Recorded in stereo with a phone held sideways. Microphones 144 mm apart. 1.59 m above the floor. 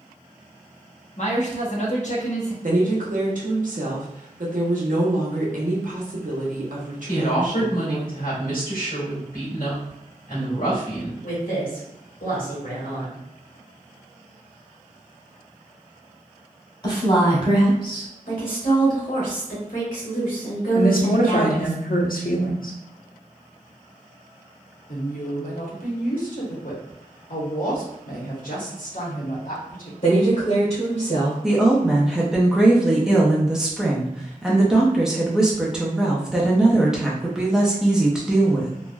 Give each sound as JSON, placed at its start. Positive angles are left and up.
{"t": 1.2, "sound": "a man speaking", "side_deg": 55, "distance_m": 0.8}
{"t": 2.6, "sound": "a woman speaking", "side_deg": -65, "distance_m": 0.9}
{"t": 7.1, "sound": "a woman speaking", "side_deg": 75, "distance_m": 1.8}
{"t": 11.2, "sound": "a woman speaking", "side_deg": 80, "distance_m": 1.8}
{"t": 16.8, "sound": "a woman speaking", "side_deg": 40, "distance_m": 0.8}
{"t": 18.3, "sound": "a woman speaking", "side_deg": 70, "distance_m": 1.4}
{"t": 20.7, "sound": "a woman speaking", "side_deg": 80, "distance_m": 0.6}
{"t": 24.9, "sound": "a woman speaking", "side_deg": 70, "distance_m": 1.0}
{"t": 30.0, "sound": "a woman speaking", "side_deg": 75, "distance_m": 1.0}
{"t": 31.4, "sound": "a woman speaking", "side_deg": -5, "distance_m": 0.6}